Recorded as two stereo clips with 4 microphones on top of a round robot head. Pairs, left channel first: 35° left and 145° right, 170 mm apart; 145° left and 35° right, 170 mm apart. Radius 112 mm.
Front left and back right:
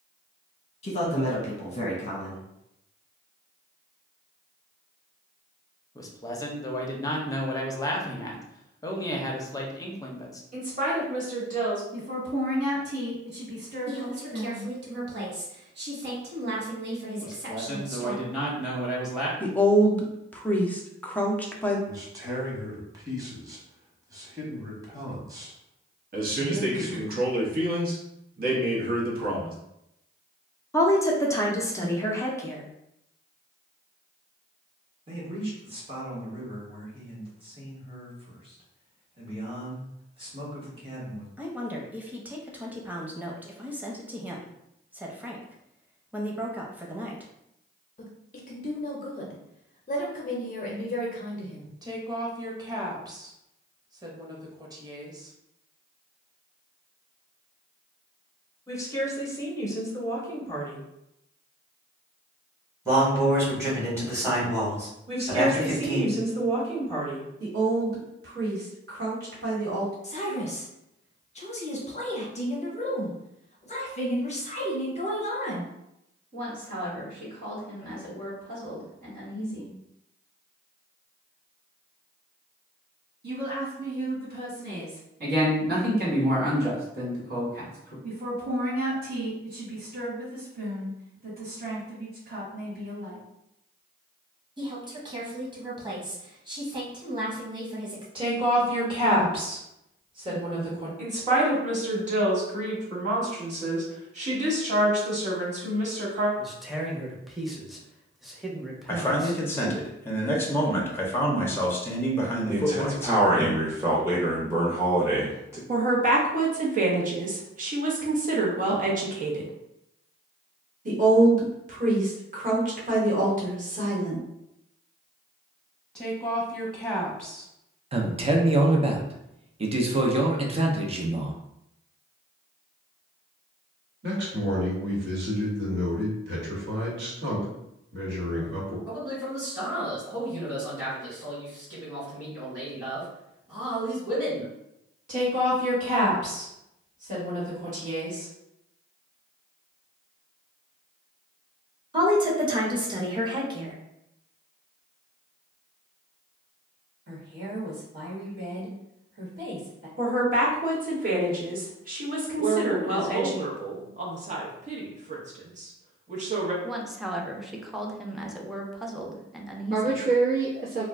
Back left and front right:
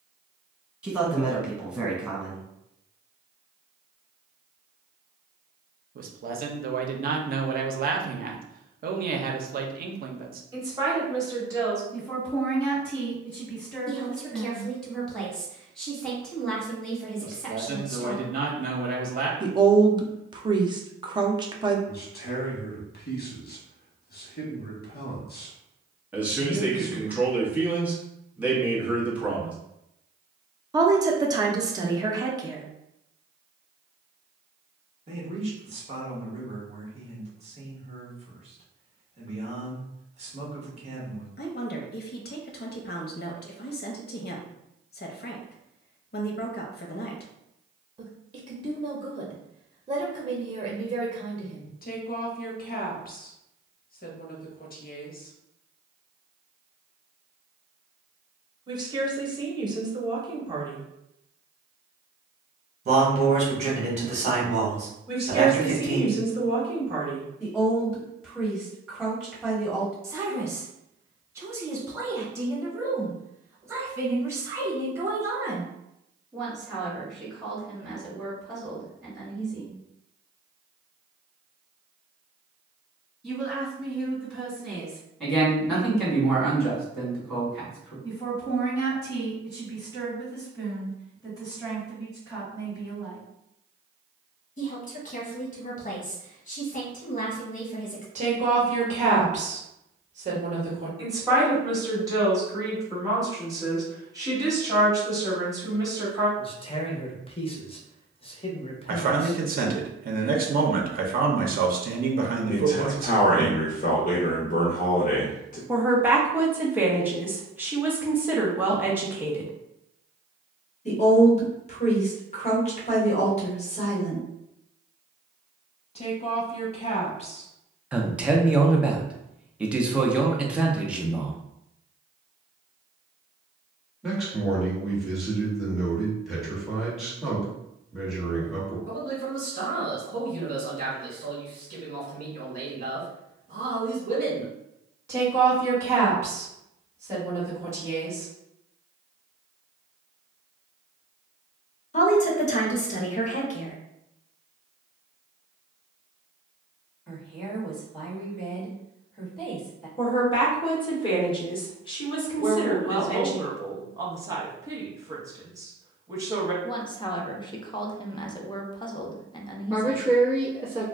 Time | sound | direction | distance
0.8 | a man speaking | 45° left | 1.2 m
6.0 | a man speaking | 30° right | 0.6 m
10.5 | a woman speaking | 105° right | 1.6 m
11.9 | a woman speaking | 135° right | 1.6 m
13.9 | a woman speaking | 130° right | 1.1 m
17.2 | a man speaking | 55° right | 1.0 m
19.4 | a woman speaking | 30° right | 0.6 m
21.9 | a man speaking | 150° left | 0.9 m
26.1 | a man speaking | 120° right | 1.0 m
30.7 | a woman speaking | 10° right | 0.6 m
35.1 | a man speaking | 85° right | 1.2 m
41.4 | a woman speaking | 135° left | 0.7 m
48.0 | a woman speaking | 15° left | 0.7 m
51.8 | a woman speaking | 155° left | 0.8 m
58.7 | a woman speaking | 10° right | 0.9 m
62.9 | a man speaking | 70° right | 1.5 m
65.1 | a woman speaking | 90° right | 1.3 m
67.4 | a woman speaking | 125° right | 1.7 m
70.0 | a woman speaking | 30° left | 1.1 m
76.3 | a woman speaking | 125° right | 1.5 m
83.2 | a woman speaking | 125° right | 1.9 m
85.2 | a man speaking | 130° right | 1.8 m
88.0 | a woman speaking | 150° right | 1.3 m
94.6 | a woman speaking | 160° left | 1.4 m
98.2 | a woman speaking | 85° right | 1.3 m
101.0 | a woman speaking | 105° right | 1.7 m
106.4 | a man speaking | 130° left | 0.8 m
108.9 | a man speaking | 35° right | 0.6 m
112.5 | a man speaking | 145° left | 0.7 m
115.7 | a woman speaking | 115° right | 0.8 m
120.8 | a woman speaking | 175° right | 1.1 m
126.0 | a woman speaking | 120° left | 0.8 m
127.9 | a man speaking | 115° right | 0.6 m
134.0 | a man speaking | 125° right | 1.4 m
138.9 | a man speaking | 70° right | 1.5 m
145.1 | a woman speaking | 110° right | 1.5 m
151.9 | a woman speaking | 165° left | 0.8 m
157.1 | a woman speaking | 130° right | 1.3 m
160.0 | a woman speaking | 160° right | 1.1 m
162.4 | a woman speaking | 105° right | 1.0 m
166.6 | a woman speaking | 130° left | 0.6 m
169.7 | a woman speaking | 115° right | 1.0 m